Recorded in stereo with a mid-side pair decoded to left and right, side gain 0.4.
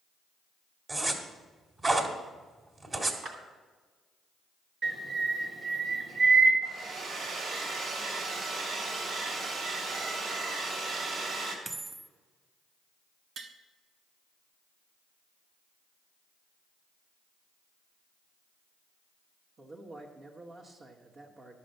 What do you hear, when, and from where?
0.9 s a zipper: 35° right, 2 m
3.2 s a clap: 70° right, 3 m
4.8 s a bird: 60° right, 2 m
6.6 s a hair dryer: 70° right, 2.5 m
11.7 s a dropped coin: 30° right, 1.1 m
13.4 s tapping: 60° right, 1.1 m
19.6 s a man speaking: 55° right, 1.8 m